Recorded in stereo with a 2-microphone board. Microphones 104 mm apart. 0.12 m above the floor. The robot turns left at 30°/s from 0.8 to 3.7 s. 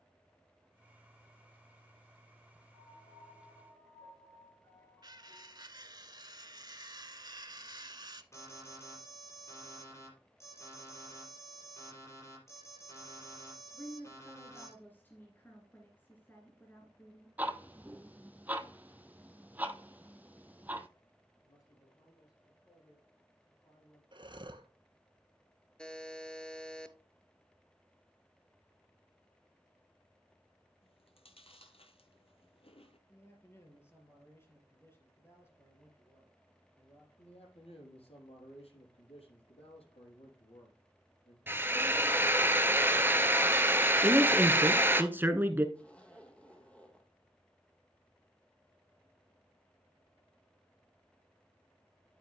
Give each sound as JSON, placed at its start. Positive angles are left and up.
{"t": 2.7, "sound": "a piano", "side_deg": 40, "distance_m": 1.4}
{"t": 5.0, "sound": "cutlery clinking", "side_deg": -40, "distance_m": 0.8}
{"t": 8.3, "sound": "an alarm", "side_deg": 30, "distance_m": 5.5}
{"t": 13.7, "sound": "a woman speaking", "side_deg": 20, "distance_m": 2.0}
{"t": 17.4, "sound": "ticking", "side_deg": -15, "distance_m": 0.7}
{"t": 21.4, "sound": "a man speaking", "side_deg": 35, "distance_m": 7.0}
{"t": 24.1, "sound": "breathing", "side_deg": -50, "distance_m": 1.1}
{"t": 25.8, "sound": "a buzzer", "side_deg": 10, "distance_m": 0.8}
{"t": 30.8, "sound": "chewing", "side_deg": 70, "distance_m": 1.1}
{"t": 33.1, "sound": "a man speaking", "side_deg": 25, "distance_m": 3.5}
{"t": 37.2, "sound": "a man speaking", "side_deg": 70, "distance_m": 5.0}
{"t": 41.5, "sound": "a drill", "side_deg": -20, "distance_m": 0.8}
{"t": 44.0, "sound": "a man speaking", "side_deg": -20, "distance_m": 1.1}
{"t": 45.8, "sound": "a zipper", "side_deg": 10, "distance_m": 1.8}